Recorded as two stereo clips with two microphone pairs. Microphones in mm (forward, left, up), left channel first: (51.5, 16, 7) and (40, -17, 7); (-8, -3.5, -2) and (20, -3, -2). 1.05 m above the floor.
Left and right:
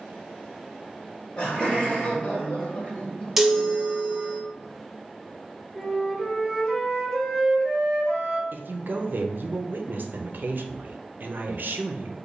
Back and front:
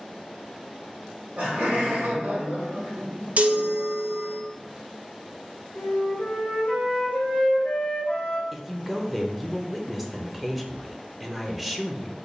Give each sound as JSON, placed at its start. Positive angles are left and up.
{"t": 1.4, "sound": "laughter", "azimuth_deg": 30, "distance_m": 1.6}
{"t": 3.4, "sound": "a chime", "azimuth_deg": -30, "distance_m": 0.6}
{"t": 5.8, "sound": "a flute", "azimuth_deg": 140, "distance_m": 1.1}
{"t": 8.5, "sound": "a woman speaking", "azimuth_deg": -85, "distance_m": 0.5}